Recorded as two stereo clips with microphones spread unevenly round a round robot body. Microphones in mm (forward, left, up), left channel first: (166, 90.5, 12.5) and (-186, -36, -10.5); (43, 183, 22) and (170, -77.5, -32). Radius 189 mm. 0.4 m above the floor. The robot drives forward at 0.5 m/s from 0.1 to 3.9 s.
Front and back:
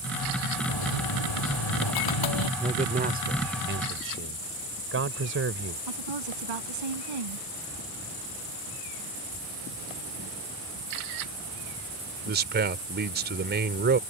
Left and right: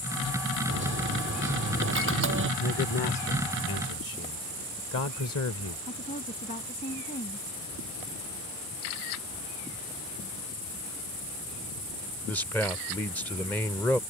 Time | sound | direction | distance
0.7 | a microwave | 15° right | ?
2.6 | a man speaking | 140° left | ?
5.9 | a woman speaking | 175° right | ?
12.2 | a man speaking | 145° right | ?